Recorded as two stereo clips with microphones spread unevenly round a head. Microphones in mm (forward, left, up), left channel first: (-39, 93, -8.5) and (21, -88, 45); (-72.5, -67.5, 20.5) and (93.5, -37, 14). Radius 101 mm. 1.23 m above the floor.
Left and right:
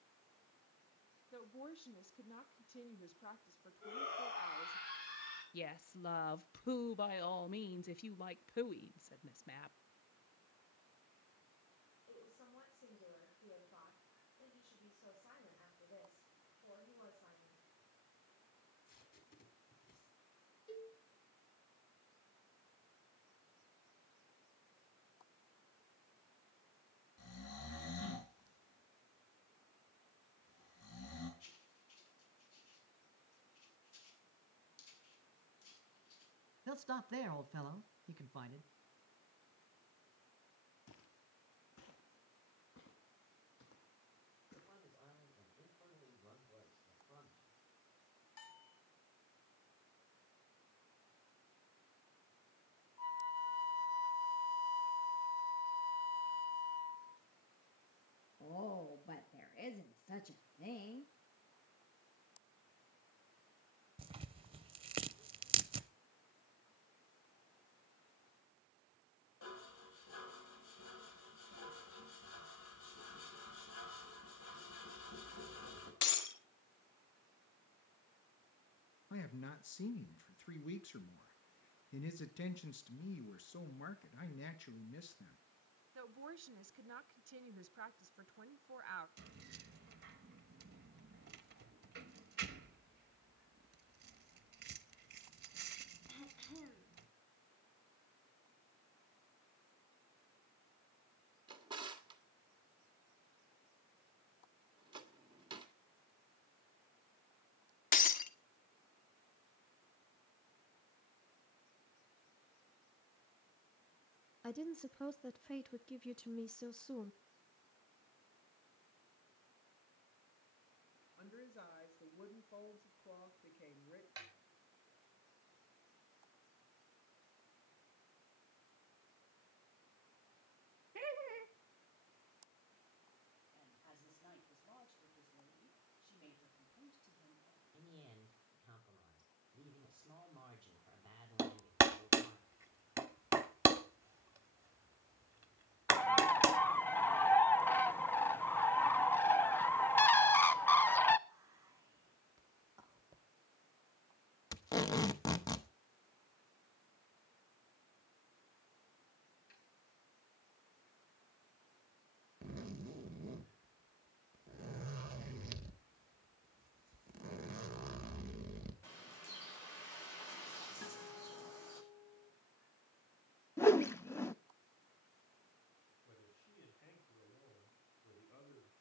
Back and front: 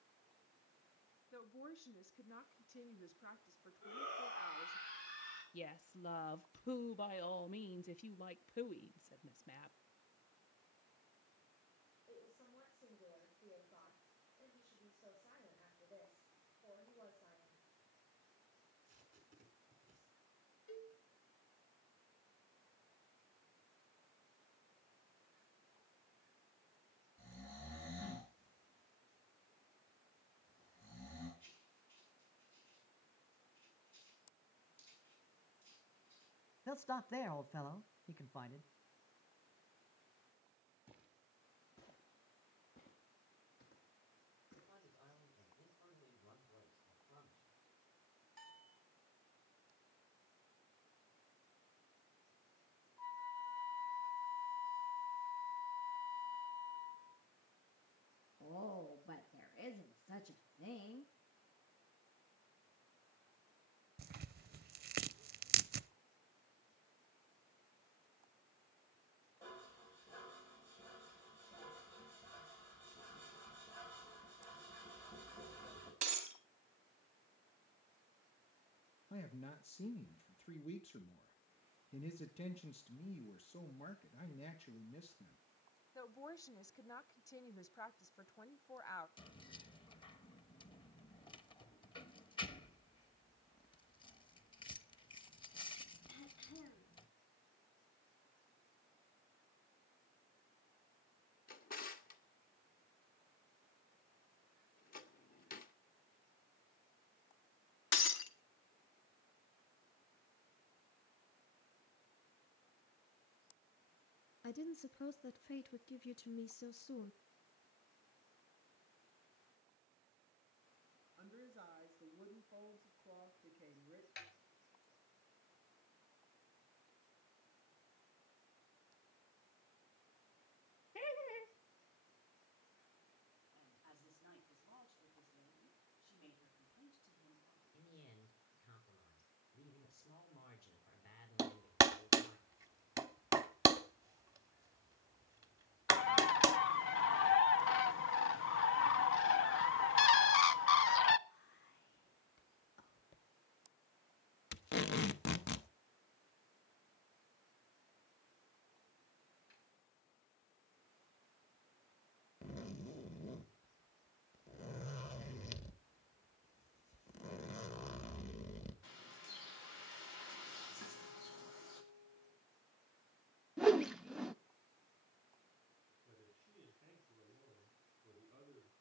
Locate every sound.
1.3 s a woman speaking: 170° left, 3 m
3.8 s a shout: 150° left, 8.5 m
5.5 s a woman speaking: 140° left, 0.8 m
12.1 s a woman speaking: 115° left, 6.5 m
18.6 s tape being pulled: 65° left, 4 m
20.7 s a cowbell: 175° left, 4 m
27.2 s snoring: 110° left, 7.5 m
31.4 s writing: 110° left, 6.5 m
36.7 s a man speaking: 95° right, 1.0 m
40.9 s footsteps: 90° left, 1.7 m; by 44.8 s 150° left, 4.5 m
44.5 s a man speaking: 160° right, 7 m
48.4 s a bell: 100° left, 5 m
53.0 s a flute: 110° left, 1.6 m
58.4 s a woman speaking: 155° left, 1.6 m
64.0 s tearing paper: straight ahead, 0.5 m
69.4 s dishes clattering: 110° left, 6 m
76.0 s breaking glass: 70° left, 3.5 m
79.1 s a man speaking: 130° left, 1.3 m
86.0 s a woman speaking: 100° right, 1.1 m
89.2 s keys jangling: 110° right, 1.2 m
96.1 s throat clearing: 160° right, 3 m
101.5 s a drawer: 135° right, 1.7 m
107.9 s breaking glass: 160° left, 1.6 m
114.4 s a woman speaking: 175° right, 0.9 m
121.2 s a woman speaking: 70° left, 2.5 m
124.2 s a snare drum: 140° right, 6 m
130.9 s laughter: 120° right, 1.0 m
133.6 s a woman speaking: 175° left, 9 m
137.7 s a man speaking: 140° right, 4.5 m
141.4 s hammering: 45° right, 0.9 m
145.9 s a bird: 175° right, 0.6 m
151.3 s whispering: 150° right, 1.2 m
154.5 s tape being pulled: 175° right, 0.7 m
159.5 s a snare drum: 155° left, 7.5 m
162.4 s a zipper: 120° right, 1.6 m
168.8 s a bird: 175° right, 8 m
170.8 s a guitar: straight behind, 7 m
173.6 s a whoosh: 90° left, 0.6 m
176.1 s a man speaking: 70° left, 3.5 m